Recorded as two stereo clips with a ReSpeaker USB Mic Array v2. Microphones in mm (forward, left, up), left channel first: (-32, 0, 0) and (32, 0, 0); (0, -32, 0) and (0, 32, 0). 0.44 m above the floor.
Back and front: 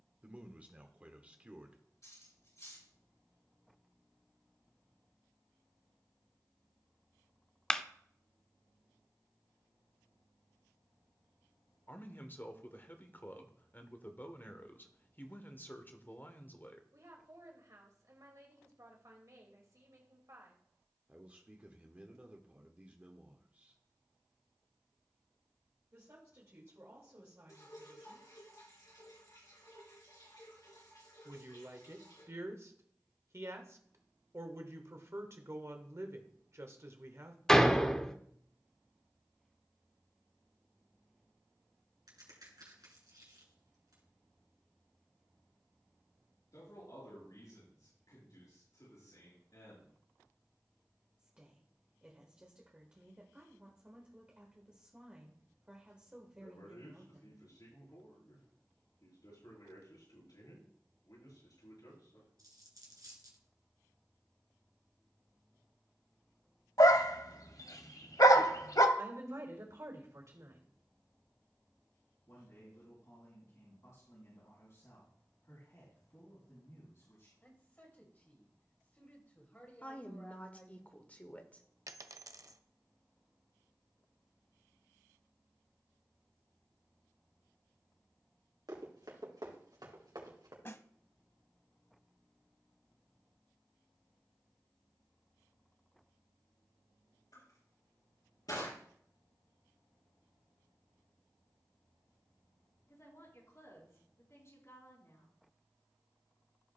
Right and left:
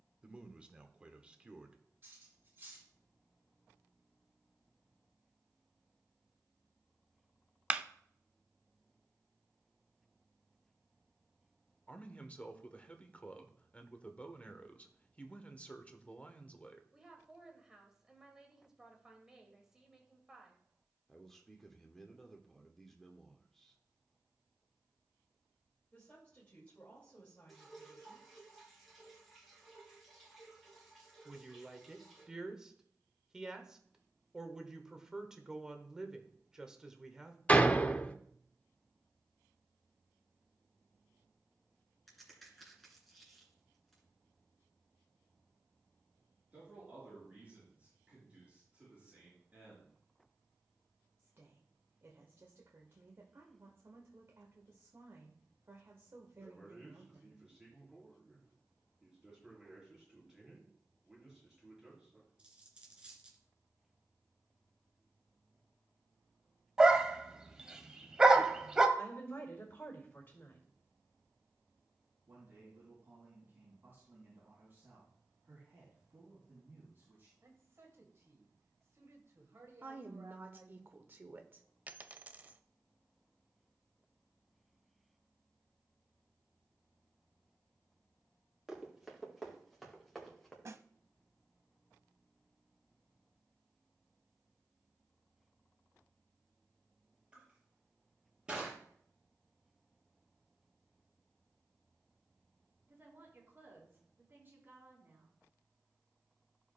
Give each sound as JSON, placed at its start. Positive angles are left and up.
{"t": 0.2, "sound": "a man speaking", "azimuth_deg": 40, "distance_m": 1.0}
{"t": 2.0, "sound": "cutlery clinking", "azimuth_deg": 145, "distance_m": 4.5}
{"t": 7.7, "sound": "a clap", "azimuth_deg": 125, "distance_m": 0.5}
{"t": 11.9, "sound": "a man speaking", "azimuth_deg": -145, "distance_m": 1.0}
{"t": 16.9, "sound": "a woman speaking", "azimuth_deg": 10, "distance_m": 2.5}
{"t": 21.1, "sound": "a man speaking", "azimuth_deg": -15, "distance_m": 0.9}
{"t": 25.9, "sound": "a woman speaking", "azimuth_deg": -30, "distance_m": 2.5}
{"t": 27.5, "sound": "dripping", "azimuth_deg": 180, "distance_m": 4.5}
{"t": 31.2, "sound": "a woman speaking", "azimuth_deg": 15, "distance_m": 1.1}
{"t": 37.5, "sound": "a door slam", "azimuth_deg": -115, "distance_m": 0.6}
{"t": 42.1, "sound": "a crack", "azimuth_deg": 0, "distance_m": 3.5}
{"t": 46.5, "sound": "a man speaking", "azimuth_deg": 155, "distance_m": 5.5}
{"t": 51.2, "sound": "a woman speaking", "azimuth_deg": 70, "distance_m": 1.2}
{"t": 56.4, "sound": "a man speaking", "azimuth_deg": 170, "distance_m": 5.5}
{"t": 62.4, "sound": "a dropped coin", "azimuth_deg": 20, "distance_m": 2.0}
{"t": 66.8, "sound": "a dog barking", "azimuth_deg": 170, "distance_m": 0.9}
{"t": 69.0, "sound": "a woman speaking", "azimuth_deg": -30, "distance_m": 4.5}
{"t": 72.3, "sound": "a man speaking", "azimuth_deg": 145, "distance_m": 3.5}
{"t": 77.4, "sound": "a man speaking", "azimuth_deg": 125, "distance_m": 2.5}
{"t": 79.8, "sound": "a woman speaking", "azimuth_deg": 130, "distance_m": 1.1}
{"t": 81.9, "sound": "a dropped coin", "azimuth_deg": 25, "distance_m": 0.6}
{"t": 88.7, "sound": "running footsteps", "azimuth_deg": 5, "distance_m": 4.0}
{"t": 90.7, "sound": "a snare drum", "azimuth_deg": 130, "distance_m": 0.5}
{"t": 97.3, "sound": "crushing", "azimuth_deg": 165, "distance_m": 5.5}
{"t": 102.9, "sound": "a woman speaking", "azimuth_deg": 145, "distance_m": 4.0}